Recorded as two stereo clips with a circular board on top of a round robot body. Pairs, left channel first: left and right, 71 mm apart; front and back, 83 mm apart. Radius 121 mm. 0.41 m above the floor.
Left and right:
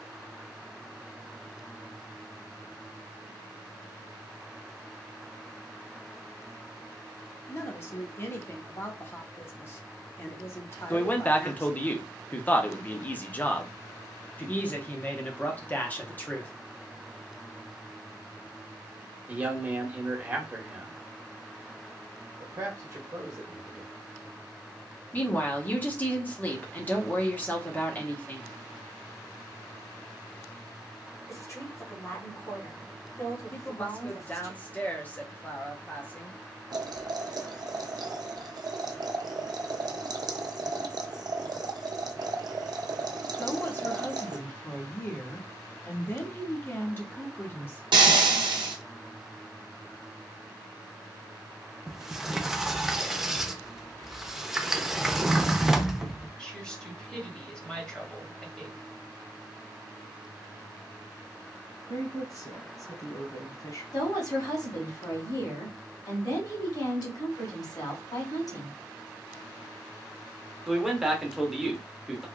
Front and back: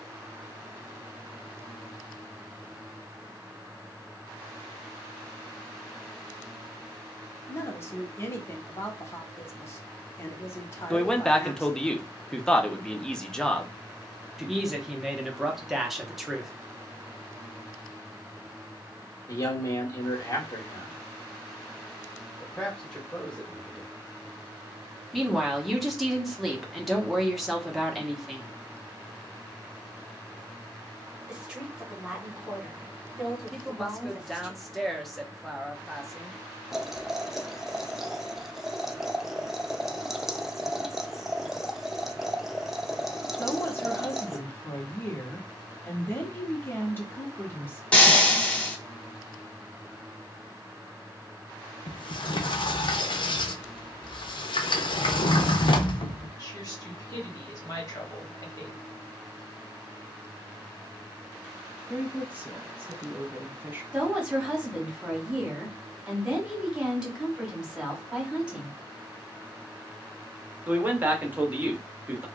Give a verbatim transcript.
None of us knew anything about the hop business, and it was entirely So he went back and told the youth, who thought it would be an easy job. To ease it, he made an abrupt dash at the truth. The young man entered after him. But perhaps it's your clothes that need it. Meanwhile, you just eat and sleep, and don't worry yourself about anything. The streets of the Latin Quarter, filled with people must go downstairs, said Clara, passing. So was her husband for a year, and then he began to comfort himself. Sheer stupidity is my trouble, I think. Very good, sir, said the irritating fisher. So was her husband for a year, and then he began to comfort himself by hunting. So he went back and told the youth, who thought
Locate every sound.
7.5 s a woman speaking: 50° left, 1.1 m
10.9 s a man speaking: 70° left, 0.7 m
14.4 s a man speaking: 100° left, 1.1 m
19.3 s a man speaking: 30° right, 1.4 m
22.4 s a man speaking: 70° right, 1.2 m
25.1 s a woman speaking: 90° left, 1.2 m
31.3 s a woman speaking: 105° left, 1.8 m
33.5 s a woman speaking: 85° left, 1.0 m
36.7 s boiling: 95° right, 0.6 m
43.4 s a woman speaking: 50° left, 1.3 m
47.9 s frying: 75° right, 0.8 m
51.9 s a sliding door: 5° right, 0.6 m
56.4 s a woman speaking: 15° left, 1.6 m
61.9 s a woman speaking: 115° left, 1.7 m
63.9 s a woman speaking: 105° left, 1.9 m
70.7 s a man speaking: 170° right, 1.2 m